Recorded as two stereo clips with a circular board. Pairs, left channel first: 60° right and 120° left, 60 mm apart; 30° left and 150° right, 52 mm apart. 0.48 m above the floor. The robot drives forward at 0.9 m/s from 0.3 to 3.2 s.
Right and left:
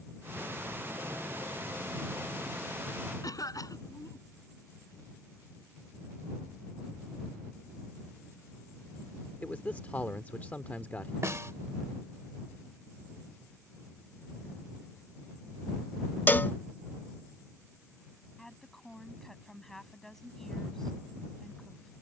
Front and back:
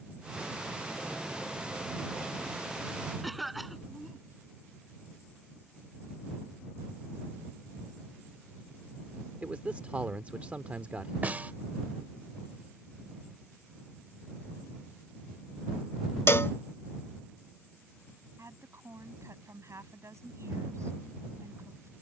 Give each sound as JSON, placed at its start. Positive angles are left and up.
{"t": 3.2, "sound": "a cough", "azimuth_deg": -60}
{"t": 9.4, "sound": "a man speaking", "azimuth_deg": -105}
{"t": 11.2, "sound": "a snare drum", "azimuth_deg": 155}
{"t": 16.3, "sound": "a cowbell", "azimuth_deg": -5}
{"t": 18.4, "sound": "a woman speaking", "azimuth_deg": -140}